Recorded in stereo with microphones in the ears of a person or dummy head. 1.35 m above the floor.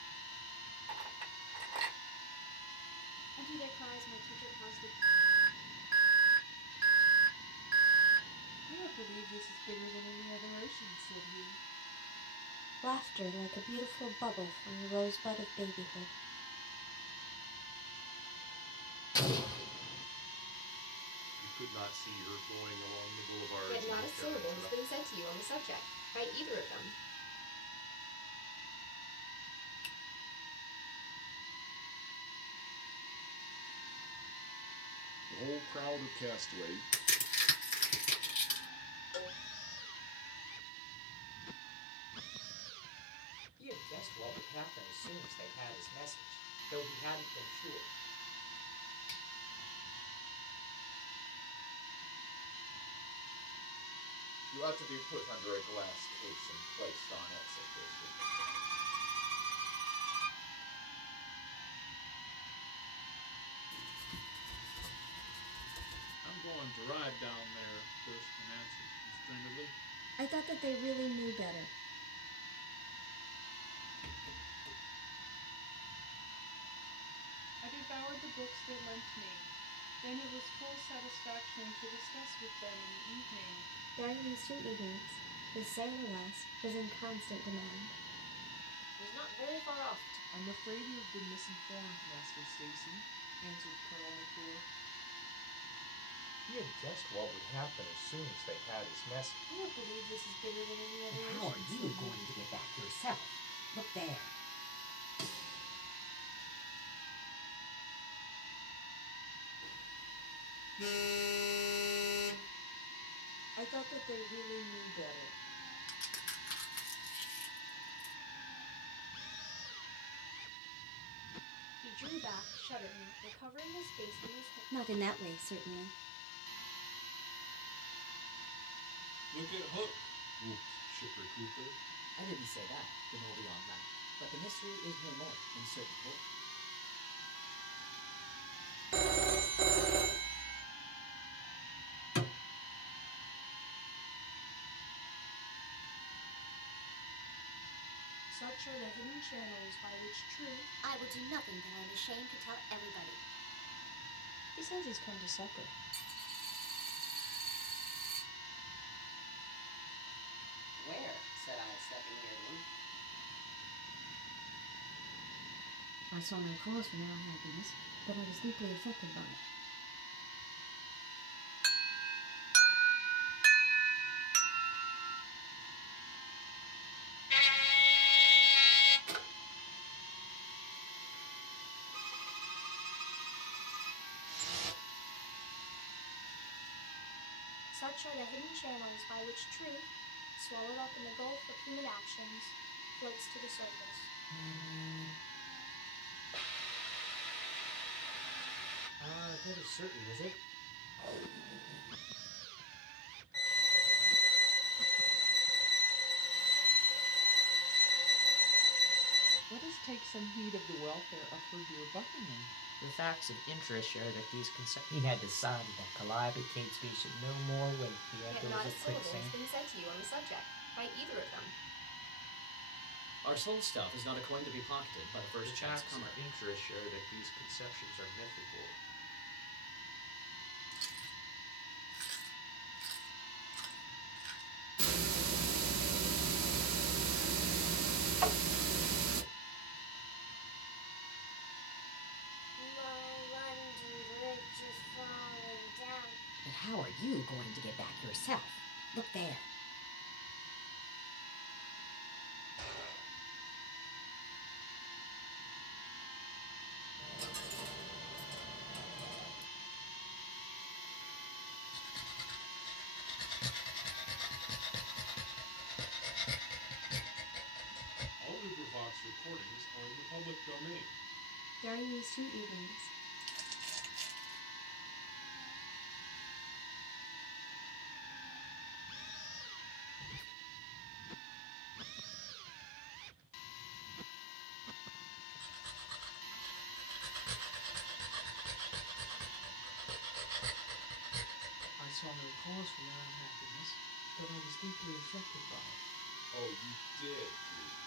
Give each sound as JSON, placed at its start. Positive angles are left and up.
{"t": 0.9, "sound": "a clink", "side_deg": -30, "distance_m": 1.3}
{"t": 3.4, "sound": "a woman speaking", "side_deg": 35, "distance_m": 0.9}
{"t": 5.0, "sound": "an alarm", "side_deg": -60, "distance_m": 1.0}
{"t": 8.7, "sound": "a woman speaking", "side_deg": 40, "distance_m": 1.0}
{"t": 12.8, "sound": "a woman speaking", "side_deg": 15, "distance_m": 0.6}
{"t": 19.1, "sound": "an explosion", "side_deg": 20, "distance_m": 0.6}
{"t": 21.4, "sound": "a man speaking", "side_deg": -70, "distance_m": 0.8}
{"t": 23.7, "sound": "a woman speaking", "side_deg": 65, "distance_m": 1.4}
{"t": 29.8, "sound": "a finger snap", "side_deg": 70, "distance_m": 0.8}
{"t": 35.3, "sound": "a man speaking", "side_deg": -20, "distance_m": 0.7}
{"t": 36.9, "sound": "a crack", "side_deg": 40, "distance_m": 1.6}
{"t": 39.1, "sound": "a cowbell", "side_deg": 85, "distance_m": 0.9}
{"t": 43.6, "sound": "a man speaking", "side_deg": 65, "distance_m": 1.4}
{"t": 49.1, "sound": "a finger snap", "side_deg": 70, "distance_m": 1.1}
{"t": 54.5, "sound": "a man speaking", "side_deg": 45, "distance_m": 1.1}
{"t": 58.2, "sound": "a violin", "side_deg": -35, "distance_m": 0.9}
{"t": 63.7, "sound": "writing", "side_deg": 90, "distance_m": 1.1}
{"t": 66.2, "sound": "a man speaking", "side_deg": 75, "distance_m": 0.8}
{"t": 70.2, "sound": "a woman speaking", "side_deg": -45, "distance_m": 0.5}
{"t": 74.0, "sound": "a rattle", "side_deg": -45, "distance_m": 0.8}
{"t": 77.6, "sound": "a woman speaking", "side_deg": -40, "distance_m": 0.8}
{"t": 84.0, "sound": "a woman speaking", "side_deg": -40, "distance_m": 0.6}
{"t": 89.0, "sound": "a woman speaking", "side_deg": 70, "distance_m": 1.3}
{"t": 90.3, "sound": "a woman speaking", "side_deg": -15, "distance_m": 0.7}
{"t": 96.5, "sound": "a man speaking", "side_deg": 15, "distance_m": 0.7}
{"t": 99.5, "sound": "a woman speaking", "side_deg": -85, "distance_m": 1.0}
{"t": 101.1, "sound": "a woman speaking", "side_deg": 25, "distance_m": 0.7}
{"t": 105.2, "sound": "a snare drum", "side_deg": -30, "distance_m": 1.2}
{"t": 109.6, "sound": "a phone buzzing", "side_deg": 60, "distance_m": 1.1}
{"t": 113.6, "sound": "a woman speaking", "side_deg": 80, "distance_m": 1.1}
{"t": 115.9, "sound": "a crack", "side_deg": 40, "distance_m": 0.9}
{"t": 121.8, "sound": "a woman speaking", "side_deg": -45, "distance_m": 1.2}
{"t": 124.7, "sound": "a woman speaking", "side_deg": -40, "distance_m": 0.5}
{"t": 129.3, "sound": "a man speaking", "side_deg": -75, "distance_m": 1.0}
{"t": 132.2, "sound": "a man speaking", "side_deg": -75, "distance_m": 1.0}
{"t": 138.9, "sound": "a phone ringing", "side_deg": -40, "distance_m": 0.5}
{"t": 142.2, "sound": "a thud", "side_deg": 60, "distance_m": 1.3}
{"t": 148.3, "sound": "a woman speaking", "side_deg": 55, "distance_m": 0.7}
{"t": 150.8, "sound": "a woman speaking", "side_deg": -85, "distance_m": 0.8}
{"t": 154.6, "sound": "a woman speaking", "side_deg": 35, "distance_m": 0.5}
{"t": 155.9, "sound": "a dropped coin", "side_deg": -5, "distance_m": 1.3}
{"t": 160.7, "sound": "a man speaking", "side_deg": 50, "distance_m": 1.2}
{"t": 166.1, "sound": "a woman speaking", "side_deg": -65, "distance_m": 0.6}
{"t": 171.6, "sound": "an alarm", "side_deg": -55, "distance_m": 0.6}
{"t": 177.3, "sound": "a trumpet", "side_deg": 30, "distance_m": 1.0}
{"t": 179.1, "sound": "a drawer", "side_deg": -50, "distance_m": 0.9}
{"t": 181.9, "sound": "a violin", "side_deg": -15, "distance_m": 0.6}
{"t": 184.3, "sound": "dripping", "side_deg": -35, "distance_m": 1.3}
{"t": 187.7, "sound": "a woman speaking", "side_deg": 80, "distance_m": 1.1}
{"t": 194.3, "sound": "a phone buzzing", "side_deg": 15, "distance_m": 0.7}
{"t": 196.3, "sound": "a hiss", "side_deg": 5, "distance_m": 1.1}
{"t": 199.0, "sound": "a man speaking", "side_deg": -75, "distance_m": 1.0}
{"t": 201.0, "sound": "tape being pulled", "side_deg": -30, "distance_m": 0.7}
{"t": 203.3, "sound": "a violin", "side_deg": 10, "distance_m": 0.8}
{"t": 209.5, "sound": "a woman speaking", "side_deg": -10, "distance_m": 0.5}
{"t": 212.8, "sound": "a man speaking", "side_deg": 65, "distance_m": 0.5}
{"t": 214.9, "sound": "a man speaking", "side_deg": -15, "distance_m": 0.6}
{"t": 218.3, "sound": "a woman speaking", "side_deg": -75, "distance_m": 1.0}
{"t": 223.2, "sound": "a man speaking", "side_deg": -70, "distance_m": 0.9}
{"t": 225.4, "sound": "a man speaking", "side_deg": 55, "distance_m": 0.8}
{"t": 230.7, "sound": "chewing", "side_deg": -45, "distance_m": 0.8}
{"t": 234.8, "sound": "a hiss", "side_deg": -65, "distance_m": 0.7}
{"t": 238.2, "sound": "tapping", "side_deg": -15, "distance_m": 1.4}
{"t": 242.6, "sound": "singing", "side_deg": 45, "distance_m": 0.9}
{"t": 246.4, "sound": "a woman speaking", "side_deg": 50, "distance_m": 0.5}
{"t": 252.6, "sound": "a gunshot", "side_deg": -35, "distance_m": 1.2}
{"t": 257.0, "sound": "a dropped coin", "side_deg": -25, "distance_m": 1.8}
{"t": 261.7, "sound": "breathing", "side_deg": 25, "distance_m": 0.5}
{"t": 268.2, "sound": "a man speaking", "side_deg": -30, "distance_m": 1.3}
{"t": 271.6, "sound": "a woman speaking", "side_deg": 85, "distance_m": 1.0}
{"t": 273.2, "sound": "crumpling", "side_deg": -35, "distance_m": 1.3}
{"t": 280.0, "sound": "whispering", "side_deg": 35, "distance_m": 0.8}
{"t": 285.4, "sound": "breathing", "side_deg": -20, "distance_m": 1.5}
{"t": 291.8, "sound": "a woman speaking", "side_deg": 65, "distance_m": 1.3}
{"t": 296.3, "sound": "a man speaking", "side_deg": 65, "distance_m": 1.2}